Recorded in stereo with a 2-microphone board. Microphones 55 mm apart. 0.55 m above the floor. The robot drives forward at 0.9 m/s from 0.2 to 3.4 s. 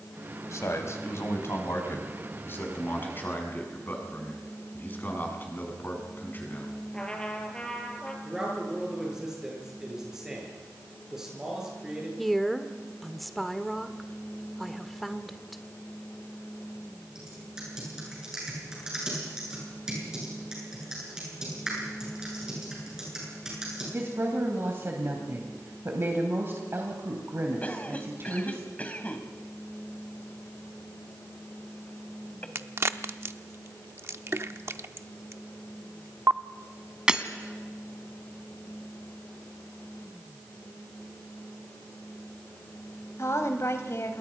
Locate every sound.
0.5 s a man speaking: 55° left (ahead or behind), 3.5 m; by 6.8 s 35° left (ahead or behind), 5.5 m
6.9 s a trumpet: 15° left (ahead or behind), 3 m
8.2 s a man speaking: 10° right (ahead or behind), 8.5 m
12.2 s a woman speaking: centre (ahead or behind), 1.3 m
17.1 s typing on a keyboard: 10° right (ahead or behind), 9 m
23.9 s a woman speaking: 45° right (ahead or behind), 3 m
27.6 s a cough: 25° left (ahead or behind), 3 m
32.5 s a crack: 45° right (ahead or behind), 0.6 m
37.1 s breaking glass: 15° right (ahead or behind), 1.2 m
43.2 s a woman speaking: 55° left (ahead or behind), 2.5 m